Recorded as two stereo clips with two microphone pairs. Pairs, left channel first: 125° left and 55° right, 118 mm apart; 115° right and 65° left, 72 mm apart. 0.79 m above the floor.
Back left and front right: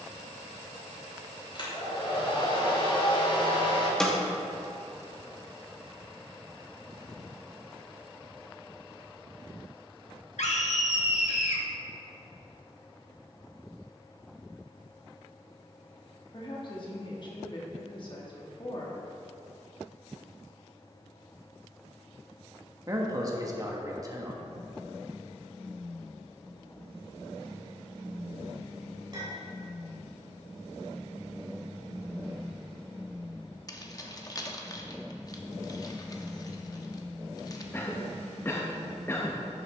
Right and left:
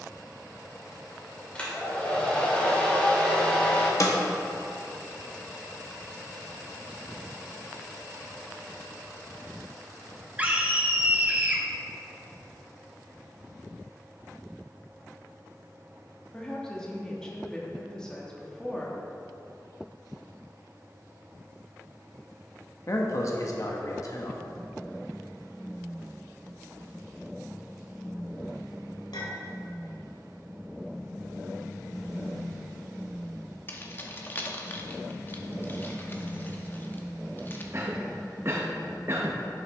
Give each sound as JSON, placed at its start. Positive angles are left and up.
{"t": 1.6, "sound": "a hair dryer", "azimuth_deg": 170, "distance_m": 2.0}
{"t": 4.0, "sound": "a snare drum", "azimuth_deg": -150, "distance_m": 1.1}
{"t": 10.4, "sound": "a scream", "azimuth_deg": 130, "distance_m": 1.5}
{"t": 16.3, "sound": "a woman speaking", "azimuth_deg": 165, "distance_m": 1.4}
{"t": 22.9, "sound": "a man speaking", "azimuth_deg": -105, "distance_m": 1.2}
{"t": 29.1, "sound": "a clink", "azimuth_deg": -110, "distance_m": 1.9}
{"t": 33.7, "sound": "keys jangling", "azimuth_deg": -175, "distance_m": 0.8}
{"t": 37.7, "sound": "a cough", "azimuth_deg": 65, "distance_m": 0.6}